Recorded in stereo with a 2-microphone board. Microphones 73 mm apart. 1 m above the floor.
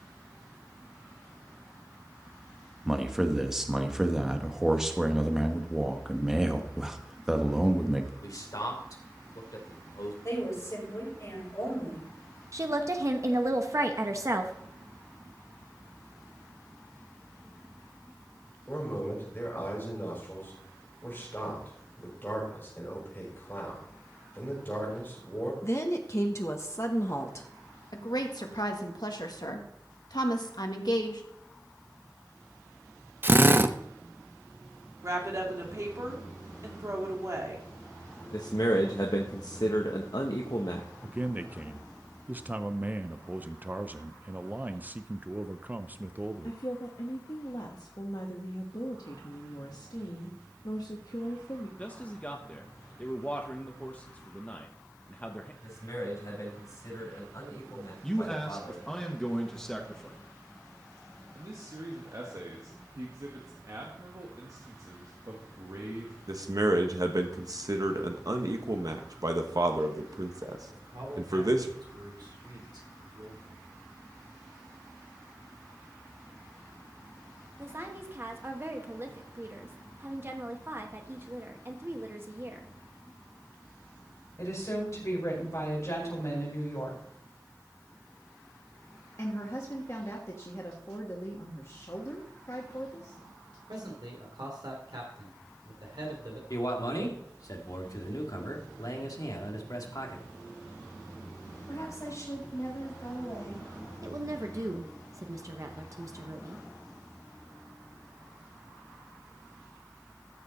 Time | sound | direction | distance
2.9 | a man speaking | 10° right (ahead or behind) | 1.0 m
8.2 | a man speaking | 60° left (ahead or behind) | 3 m
10.2 | a woman speaking | 45° left (ahead or behind) | 5.5 m
12.5 | a woman speaking | 45° right (ahead or behind) | 0.9 m
18.7 | a man speaking | 30° left (ahead or behind) | 5.5 m
25.6 | a woman speaking | 40° left (ahead or behind) | 0.9 m
27.9 | a woman speaking | 65° left (ahead or behind) | 1.5 m
33.2 | a drill | 30° right (ahead or behind) | 0.6 m
35.0 | a woman speaking | 45° right (ahead or behind) | 2.5 m
38.3 | a man speaking | 65° left (ahead or behind) | 1.0 m
41.0 | a man speaking | 25° right (ahead or behind) | 0.5 m
46.4 | a woman speaking | 65° left (ahead or behind) | 1.2 m
51.8 | a man speaking | 20° left (ahead or behind) | 0.8 m
55.6 | a man speaking | 50° left (ahead or behind) | 5.5 m
58.0 | a man speaking | 10° left (ahead or behind) | 1.5 m
61.4 | a man speaking | 50° right (ahead or behind) | 1.6 m
66.3 | a man speaking | 55° right (ahead or behind) | 1.1 m
70.7 | a man speaking | 75° right (ahead or behind) | 3.5 m
77.6 | a woman speaking | 35° right (ahead or behind) | 1.6 m
84.4 | a woman speaking | 45° left (ahead or behind) | 4.5 m
89.2 | a woman speaking | 45° left (ahead or behind) | 1.5 m
93.7 | a man speaking | 75° right (ahead or behind) | 2.5 m
96.5 | a man speaking | 60° left (ahead or behind) | 1.9 m
101.7 | a woman speaking | 45° left (ahead or behind) | 5.5 m
104.0 | a woman speaking | 50° right (ahead or behind) | 1.0 m